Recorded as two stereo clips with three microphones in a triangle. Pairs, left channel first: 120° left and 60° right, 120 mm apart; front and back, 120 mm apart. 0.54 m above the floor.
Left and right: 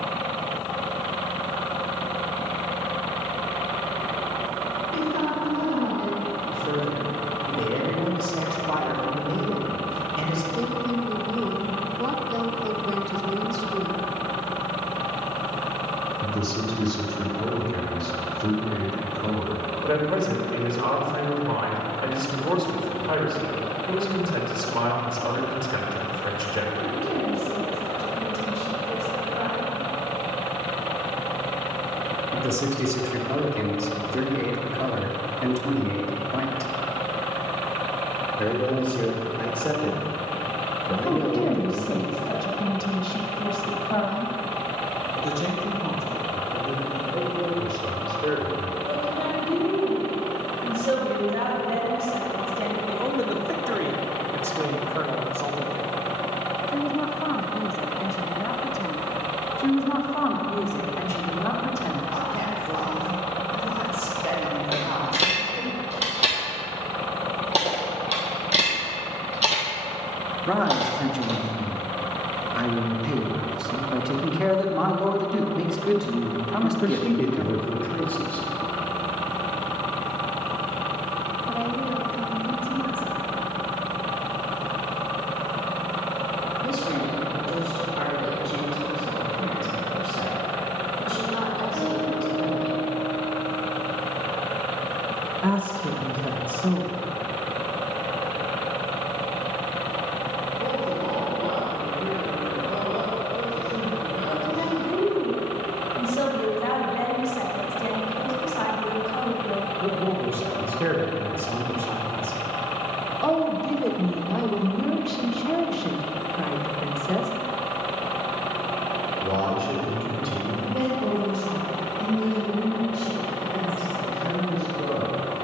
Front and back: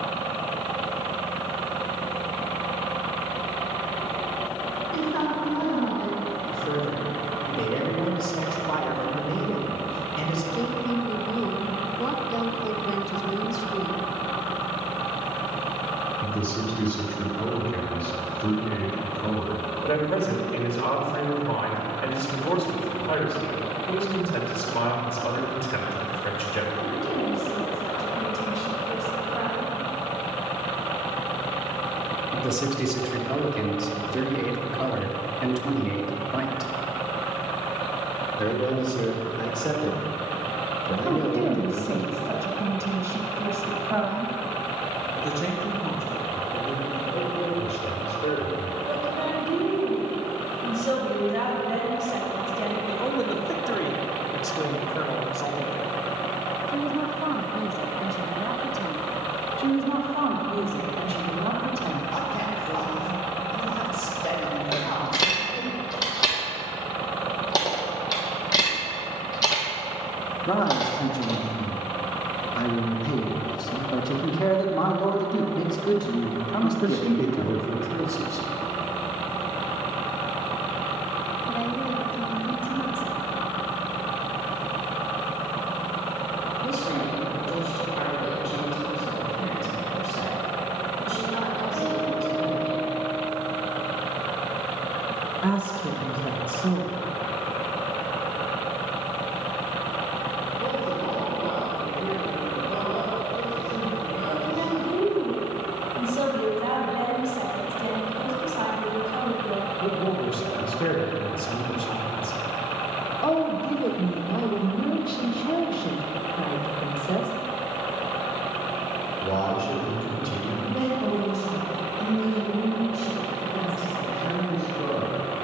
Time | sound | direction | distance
4.9 | a woman speaking | 60° right | 2.5 m
6.5 | a man speaking | 35° right | 1.8 m
10.5 | a woman speaking | 30° right | 0.8 m
16.2 | a man speaking | 70° right | 1.5 m
19.8 | a man speaking | 20° right | 1.8 m
26.8 | a woman speaking | 90° right | 3.5 m
32.3 | a man speaking | 100° right | 1.0 m
38.4 | a man speaking | 45° left | 1.1 m
41.0 | a woman speaking | 125° left | 1.1 m
45.1 | a man speaking | 65° right | 1.7 m
47.1 | a man speaking | 15° right | 1.5 m
48.9 | a woman speaking | 95° right | 2.5 m
52.9 | a man speaking | 15° right | 0.8 m
56.7 | a woman speaking | 155° left | 0.7 m
59.6 | a woman speaking | straight behind | 1.0 m
62.1 | a man speaking | 45° right | 2.5 m
64.7 | a dropped coin | 55° right | 1.4 m
70.5 | a man speaking | 20° left | 0.8 m
76.6 | a man speaking | straight behind | 1.0 m
81.5 | a woman speaking | 25° right | 1.0 m
86.6 | a woman speaking | 55° right | 2 m
91.7 | a guitar | 90° right | 3 m
95.4 | a woman speaking | 120° right | 0.6 m
100.5 | a man speaking | 55° right | 1.9 m
104.3 | a woman speaking | 170° left | 1.7 m
109.8 | a man speaking | 5° left | 1.1 m
113.2 | a woman speaking | 30° left | 1.2 m
119.2 | a man speaking | 35° right | 2 m
120.6 | a woman speaking | 95° right | 2.5 m
124.0 | a man speaking | 70° right | 3 m